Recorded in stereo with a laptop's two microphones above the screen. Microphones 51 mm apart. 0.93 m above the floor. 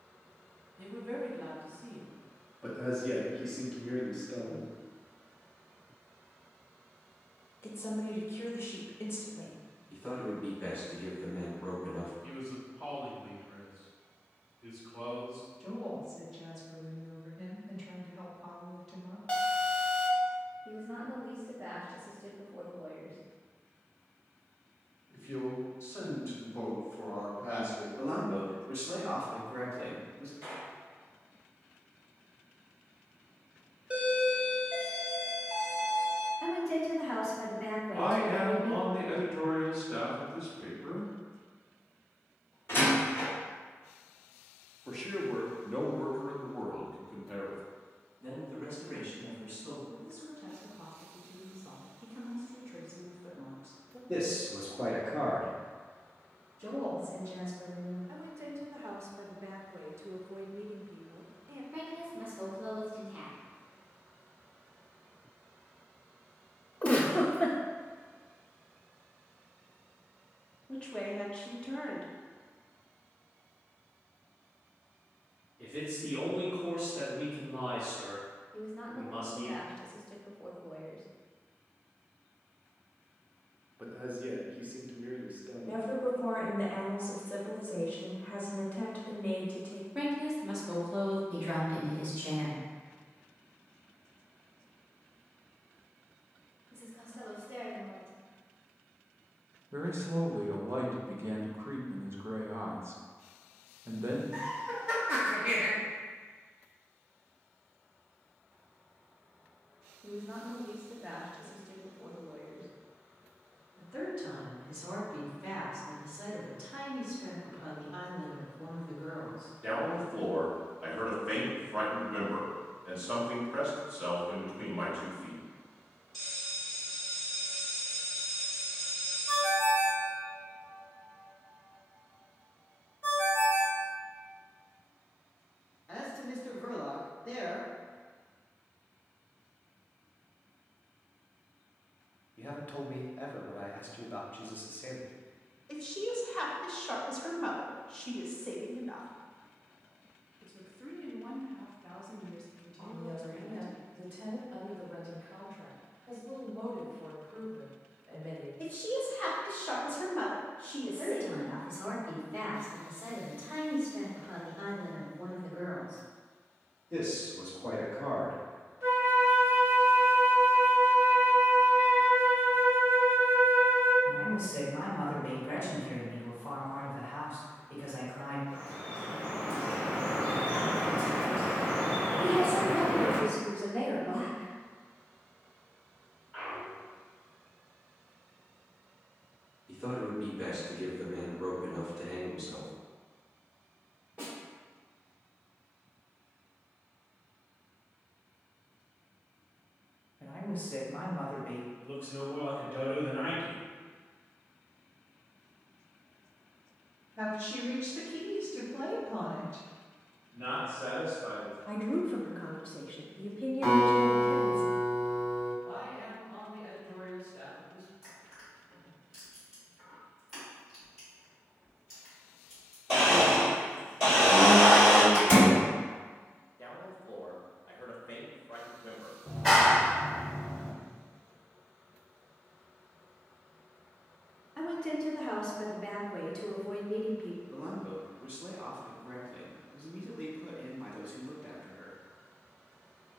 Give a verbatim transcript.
They were very glad to see him. But as yet, he seemed to merely stone. Get somebody to cure the sheep instantly. He thought it would be best to give the man rope enough. He was appallingly dressed. His clothes. Joel, said Jasper, leaning over him and trying to help Otto lift him up. He was not in the least abashed as he stood before the lawyers. If you'll send to the boat for our passage. The longboat, which lay off incorrectly, was. I went into the house by the back way. I am on the editorial staff of this paper. For sheer work, no worker in the world can compare with her. Then the restoration of her soul. This grotesque apostasy to himself. He comes to a trace in the footmarks. This was quite a card. Joel, said Jasper, I went into the house by the back way to avoid meeting people. They are prejudice must hold closed and hat. Which way had she turned? If it's the only course that we can lie, sir, he was not we must be as he stood before the lawyers. But as yet, he seemed to merely stone. Never before in the annals of civilization has an attempt been made to take. Frankness must go clothed. He dropped into his chair. Missus Costello stared at him. Very slowly, a light began to creep in his gray eyes. And then. He was not in the least abashed as he stood before the lawyers. The third time, his heart beat fast at the sight of a tiny speck upon the eyelid of one of the girls. Down on the floor, I heard a faint, frightened whimper, and something pressed itself in between my two feet. Told me ever when I asked you about Jesus' Savior. If she is half as sharp as her mother, she is saving enough. It took three and one half thousand years to continue. On the other hand, the tenant under the rented contract has little motive for improvement, admitted. If she is half as sharp as her mother, she is saving enough. His heart beat fast at the sight of a tiny speck upon the eyelid of one of the girls. This was quite a card. Say my mother made Gretchen carry me to a far part of the house because I cried. He had some other whispers and they are black. He thought it would be best to give the man rope enough to hang himself. When I was sick, my mother made. Looks no more like a dodo than I do. Have she reached the keys to play upon it? Not satisfied. I drew from her conversation the opinion of Joel. I am on the editorial staff of this. Down on the floor, I heard a faint, frightened whimper. I went into the house by the back way to avoid meeting people. The longboat, which lay off incorrectly, was immediately put in by those who looked after her.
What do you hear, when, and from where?
0.8 s a woman speaking: 40° right (ahead or behind), 1.0 m
2.6 s a man speaking: 10° left (ahead or behind), 0.7 m
7.6 s a woman speaking: 55° left (ahead or behind), 0.7 m
9.9 s a man speaking: 30° left (ahead or behind), 1.0 m
12.2 s a man speaking: 10° right (ahead or behind), 1.9 m
15.6 s a woman speaking: centre (ahead or behind), 1.0 m
19.3 s an alarm: 25° left (ahead or behind), 0.6 m
20.6 s a woman speaking: 50° right (ahead or behind), 0.9 m
25.1 s a man speaking: 45° left (ahead or behind), 1.4 m
28.0 s a man speaking: 60° right (ahead or behind), 1.6 m
30.4 s a gunshot: 45° right (ahead or behind), 1.4 m
33.9 s a doorbell: 15° right (ahead or behind), 0.7 m
36.4 s a woman speaking: 5° left (ahead or behind), 0.9 m
37.9 s a man speaking: 10° right (ahead or behind), 1.7 m
42.7 s a door slam: 45° left (ahead or behind), 1.2 m
44.9 s a man speaking: centre (ahead or behind), 0.6 m
48.2 s a man speaking: 50° right (ahead or behind), 1.9 m
49.9 s a woman speaking: 55° right (ahead or behind), 1.3 m
54.1 s a man speaking: 5° right (ahead or behind), 1.3 m
56.6 s a woman speaking: 60° right (ahead or behind), 1.8 m
58.1 s a woman speaking: 65° right (ahead or behind), 0.5 m
61.7 s a woman speaking: 25° right (ahead or behind), 0.7 m
66.8 s a giggle: 25° left (ahead or behind), 0.5 m
70.7 s a woman speaking: 20° left (ahead or behind), 0.6 m
75.6 s a man speaking: 10° right (ahead or behind), 1.5 m
78.5 s a woman speaking: 20° left (ahead or behind), 0.7 m
83.8 s a man speaking: 30° right (ahead or behind), 0.5 m
85.7 s a woman speaking: 30° left (ahead or behind), 0.9 m
90.0 s a woman speaking: 10° right (ahead or behind), 0.7 m
91.3 s a woman speaking: 35° right (ahead or behind), 1.8 m
96.7 s a woman speaking: 50° right (ahead or behind), 1.5 m
99.7 s a man speaking: 60° right (ahead or behind), 0.6 m
104.3 s laughter: 20° right (ahead or behind), 0.6 m
110.0 s a woman speaking: 25° right (ahead or behind), 0.6 m
113.8 s a woman speaking: 30° right (ahead or behind), 1.9 m
119.6 s a man speaking: 20° right (ahead or behind), 1.0 m
126.1 s a bell: centre (ahead or behind), 1.6 m
129.3 s a ringtone: 40° left (ahead or behind), 0.7 m
135.9 s a man speaking: 20° left (ahead or behind), 0.9 m
142.4 s a man speaking: 40° left (ahead or behind), 0.6 m
145.7 s a woman speaking: 20° left (ahead or behind), 0.7 m
150.4 s a woman speaking: 15° left (ahead or behind), 0.7 m
152.8 s a woman speaking: 30° right (ahead or behind), 1.9 m
158.6 s a woman speaking: 25° left (ahead or behind), 0.9 m
160.8 s a woman speaking: 35° right (ahead or behind), 1.6 m
166.9 s a man speaking: 20° right (ahead or behind), 1.5 m
168.8 s a flute: 60° right (ahead or behind), 0.7 m
174.1 s a man speaking: 45° left (ahead or behind), 1.3 m
178.5 s dripping: 20° left (ahead or behind), 1.6 m
182.2 s a woman speaking: 10° left (ahead or behind), 1.3 m
186.3 s a clunk: 5° right (ahead or behind), 1.5 m
189.7 s a man speaking: 5° right (ahead or behind), 1.4 m
194.2 s a snare drum: 35° right (ahead or behind), 1.5 m
200.2 s a man speaking: 35° left (ahead or behind), 0.8 m
201.8 s a man speaking: 40° left (ahead or behind), 1.1 m
207.2 s a woman speaking: 60° right (ahead or behind), 2.0 m
210.3 s a man speaking: 55° right (ahead or behind), 1.2 m
211.7 s a woman speaking: 25° left (ahead or behind), 0.6 m
213.6 s a guitar: 10° right (ahead or behind), 1.9 m
215.6 s a man speaking: 50° left (ahead or behind), 1.4 m
218.0 s crushing: 10° right (ahead or behind), 1.7 m
222.9 s a blender: 25° right (ahead or behind), 2.0 m
225.1 s a door slam: 30° left (ahead or behind), 1.3 m
226.6 s a man speaking: 55° left (ahead or behind), 0.8 m
229.3 s a clap: 5° left (ahead or behind), 0.7 m
234.6 s a woman speaking: 15° left (ahead or behind), 0.7 m
237.5 s a man speaking: 25° right (ahead or behind), 1.0 m